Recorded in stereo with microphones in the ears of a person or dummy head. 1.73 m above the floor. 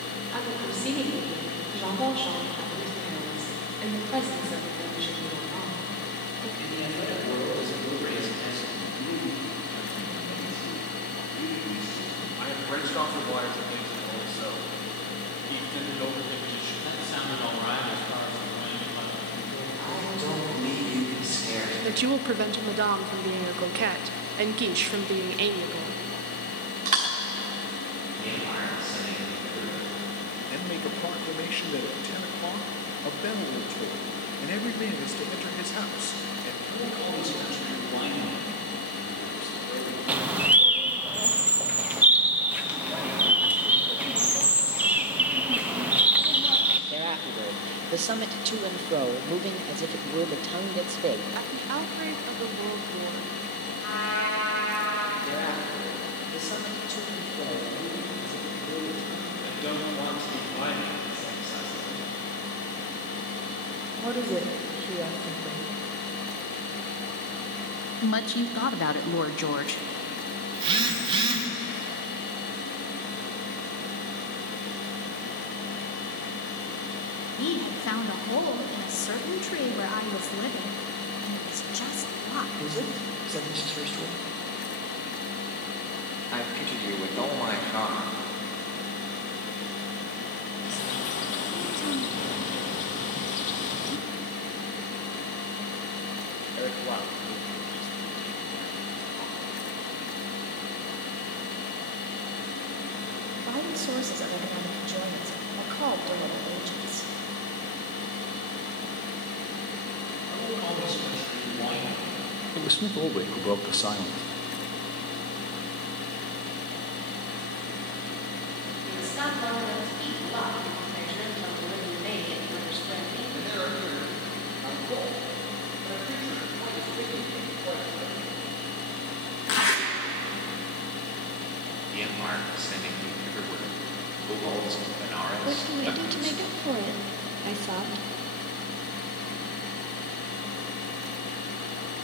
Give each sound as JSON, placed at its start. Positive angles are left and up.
{"t": 0.3, "sound": "a woman speaking", "side_deg": 5, "distance_m": 4.0}
{"t": 6.6, "sound": "a man speaking", "side_deg": 60, "distance_m": 4.5}
{"t": 8.8, "sound": "a man speaking", "side_deg": 70, "distance_m": 1.3}
{"t": 12.4, "sound": "a man speaking", "side_deg": 20, "distance_m": 2.5}
{"t": 16.8, "sound": "a man speaking", "side_deg": 80, "distance_m": 1.5}
{"t": 19.8, "sound": "a man speaking", "side_deg": 10, "distance_m": 7.0}
{"t": 21.8, "sound": "a woman speaking", "side_deg": -55, "distance_m": 0.6}
{"t": 26.9, "sound": "chewing", "side_deg": -40, "distance_m": 1.2}
{"t": 28.2, "sound": "a man speaking", "side_deg": -5, "distance_m": 6.5}
{"t": 30.5, "sound": "a man speaking", "side_deg": 45, "distance_m": 0.9}
{"t": 36.7, "sound": "a man speaking", "side_deg": 75, "distance_m": 4.0}
{"t": 40.1, "sound": "a bird", "side_deg": -5, "distance_m": 0.8}
{"t": 46.9, "sound": "a man speaking", "side_deg": -30, "distance_m": 0.5}
{"t": 51.4, "sound": "a woman speaking", "side_deg": -55, "distance_m": 0.7}
{"t": 53.8, "sound": "a trumpet", "side_deg": 75, "distance_m": 5.0}
{"t": 55.2, "sound": "a man speaking", "side_deg": 40, "distance_m": 3.0}
{"t": 59.4, "sound": "a man speaking", "side_deg": 35, "distance_m": 2.5}
{"t": 64.0, "sound": "a woman speaking", "side_deg": -5, "distance_m": 1.2}
{"t": 68.0, "sound": "a woman speaking", "side_deg": 60, "distance_m": 0.5}
{"t": 70.5, "sound": "a phone buzzing", "side_deg": -25, "distance_m": 1.2}
{"t": 77.4, "sound": "a woman speaking", "side_deg": 65, "distance_m": 0.7}
{"t": 82.6, "sound": "a man speaking", "side_deg": -5, "distance_m": 1.0}
{"t": 86.3, "sound": "a man speaking", "side_deg": 15, "distance_m": 2.0}
{"t": 90.6, "sound": "a bird", "side_deg": 45, "distance_m": 0.7}
{"t": 96.6, "sound": "a man speaking", "side_deg": 40, "distance_m": 1.0}
{"t": 103.4, "sound": "a woman speaking", "side_deg": -60, "distance_m": 1.1}
{"t": 110.3, "sound": "a man speaking", "side_deg": 50, "distance_m": 7.0}
{"t": 112.5, "sound": "a man speaking", "side_deg": 20, "distance_m": 0.5}
{"t": 118.8, "sound": "a woman speaking", "side_deg": 5, "distance_m": 6.0}
{"t": 123.3, "sound": "a man speaking", "side_deg": -15, "distance_m": 3.0}
{"t": 129.5, "sound": "a zipper", "side_deg": 70, "distance_m": 1.7}
{"t": 131.9, "sound": "a man speaking", "side_deg": -5, "distance_m": 4.0}
{"t": 135.4, "sound": "a woman speaking", "side_deg": -35, "distance_m": 1.1}